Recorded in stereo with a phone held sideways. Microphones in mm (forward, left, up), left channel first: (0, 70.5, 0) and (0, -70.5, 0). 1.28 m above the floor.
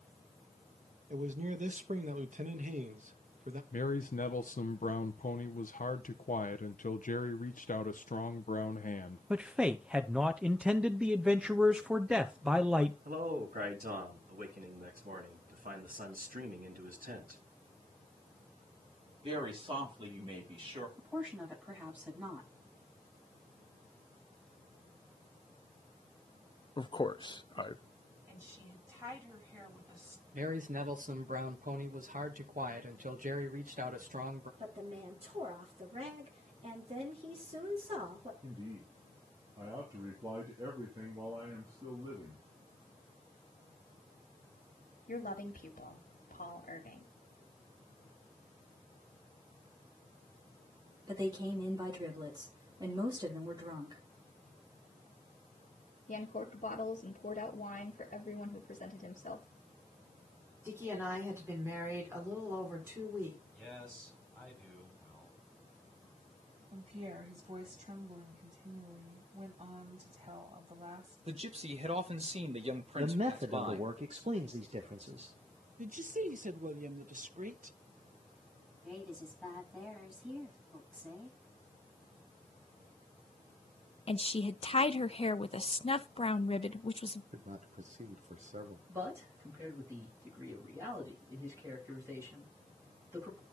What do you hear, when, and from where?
1.1 s a man speaking: 60° right (ahead or behind), 1.1 m
3.7 s a man speaking: 70° left (ahead or behind), 0.7 m
9.3 s a man speaking: 5° right (ahead or behind), 0.5 m
13.1 s a man speaking: 80° right, 2.5 m
19.2 s a woman speaking: 35° right (ahead or behind), 3 m
21.0 s a woman speaking: 10° right (ahead or behind), 8.5 m
26.8 s a man speaking: 35° left (ahead or behind), 0.5 m
28.3 s a woman speaking: 20° right (ahead or behind), 9 m
30.3 s a man speaking: 70° right (ahead or behind), 1.4 m
34.6 s a woman speaking: 45° right (ahead or behind), 2.5 m
38.4 s a man speaking: 25° right (ahead or behind), 3 m
45.1 s a woman speaking: 85° left, 2 m
51.1 s a woman speaking: 30° right (ahead or behind), 3 m
56.1 s a woman speaking: 65° left (ahead or behind), 1.9 m
60.6 s a woman speaking: 15° right (ahead or behind), 4.5 m
63.5 s a man speaking: 5° left (ahead or behind), 5 m
66.7 s a woman speaking: 50° right (ahead or behind), 2.5 m
71.3 s a man speaking: 45° right (ahead or behind), 1.3 m
73.0 s a man speaking: 50° right (ahead or behind), 0.9 m
75.8 s a woman speaking: 65° right (ahead or behind), 0.8 m
78.8 s a woman speaking: 10° right (ahead or behind), 8.5 m
84.1 s a woman speaking: 45° left (ahead or behind), 0.5 m
87.3 s a man speaking: 55° right (ahead or behind), 1.3 m
88.9 s a man speaking: 20° right (ahead or behind), 7 m